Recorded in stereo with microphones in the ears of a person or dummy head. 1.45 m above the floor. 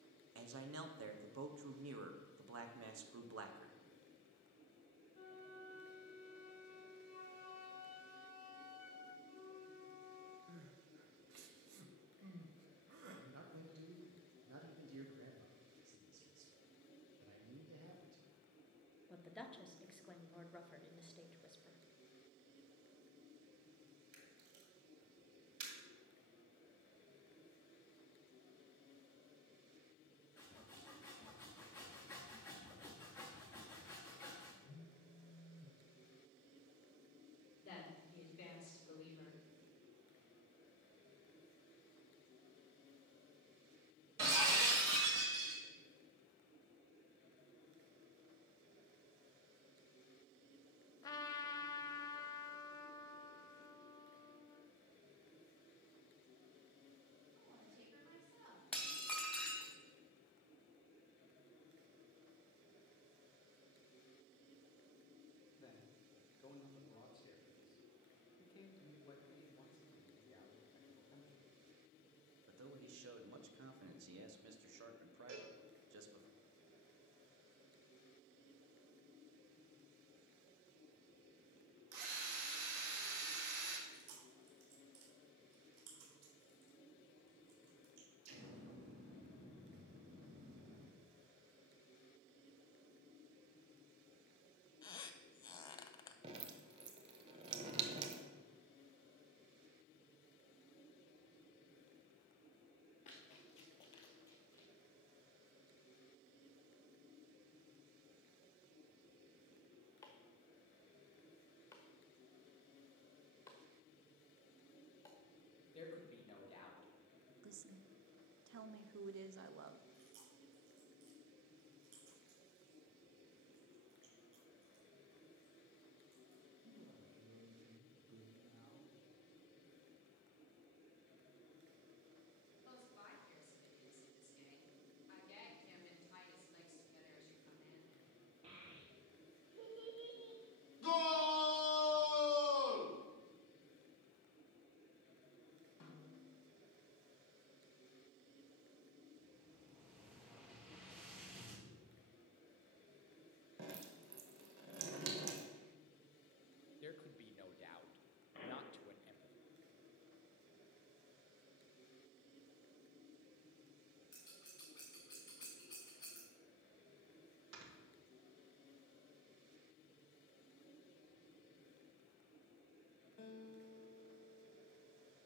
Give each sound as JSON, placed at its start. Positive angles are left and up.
{"t": 0.3, "sound": "a man speaking", "side_deg": -75, "distance_m": 0.7}
{"t": 5.1, "sound": "a flute", "side_deg": 40, "distance_m": 4.5}
{"t": 10.5, "sound": "crying", "side_deg": -65, "distance_m": 0.8}
{"t": 13.2, "sound": "a man speaking", "side_deg": -75, "distance_m": 0.8}
{"t": 19.1, "sound": "a woman speaking", "side_deg": 5, "distance_m": 1.0}
{"t": 24.1, "sound": "a camera shutter", "side_deg": -55, "distance_m": 2.5}
{"t": 30.4, "sound": "sawing", "side_deg": 10, "distance_m": 1.1}
{"t": 34.6, "sound": "a phone buzzing", "side_deg": 60, "distance_m": 1.0}
{"t": 37.6, "sound": "a woman speaking", "side_deg": 50, "distance_m": 4.5}
{"t": 44.2, "sound": "breaking glass", "side_deg": -25, "distance_m": 1.4}
{"t": 51.0, "sound": "a trumpet", "side_deg": 20, "distance_m": 0.6}
{"t": 57.4, "sound": "a woman speaking", "side_deg": -70, "distance_m": 4.5}
{"t": 58.7, "sound": "dishes clattering", "side_deg": 5, "distance_m": 0.9}
{"t": 65.6, "sound": "a man speaking", "side_deg": 25, "distance_m": 2.0}
{"t": 72.5, "sound": "a man speaking", "side_deg": -70, "distance_m": 0.8}
{"t": 75.3, "sound": "a cowbell", "side_deg": -60, "distance_m": 3.5}
{"t": 81.9, "sound": "a drill", "side_deg": -55, "distance_m": 1.8}
{"t": 83.9, "sound": "chewing", "side_deg": -80, "distance_m": 4.0}
{"t": 88.2, "sound": "an explosion", "side_deg": -75, "distance_m": 2.0}
{"t": 94.8, "sound": "a squeak", "side_deg": 25, "distance_m": 0.6}
{"t": 96.2, "sound": "dripping", "side_deg": -30, "distance_m": 1.1}
{"t": 103.0, "sound": "running footsteps", "side_deg": 30, "distance_m": 1.8}
{"t": 110.0, "sound": "chopping", "side_deg": 15, "distance_m": 1.2}
{"t": 115.8, "sound": "a man speaking", "side_deg": 35, "distance_m": 2.5}
{"t": 117.4, "sound": "a woman speaking", "side_deg": -65, "distance_m": 0.6}
{"t": 119.9, "sound": "chewing", "side_deg": -45, "distance_m": 4.0}
{"t": 126.6, "sound": "a man speaking", "side_deg": -65, "distance_m": 0.9}
{"t": 132.7, "sound": "a woman speaking", "side_deg": 65, "distance_m": 3.5}
{"t": 138.4, "sound": "a child speaking", "side_deg": -35, "distance_m": 0.8}
{"t": 140.8, "sound": "a shout", "side_deg": 85, "distance_m": 3.0}
{"t": 145.8, "sound": "a snare drum", "side_deg": 75, "distance_m": 4.5}
{"t": 149.2, "sound": "an explosion", "side_deg": -5, "distance_m": 1.4}
{"t": 153.6, "sound": "dripping", "side_deg": -70, "distance_m": 1.1}
{"t": 156.8, "sound": "a man speaking", "side_deg": 40, "distance_m": 0.6}
{"t": 158.3, "sound": "a pop", "side_deg": 45, "distance_m": 2.5}
{"t": 164.1, "sound": "scissors", "side_deg": 15, "distance_m": 1.0}
{"t": 167.5, "sound": "snoring", "side_deg": -80, "distance_m": 1.7}
{"t": 173.2, "sound": "a guitar", "side_deg": 30, "distance_m": 0.7}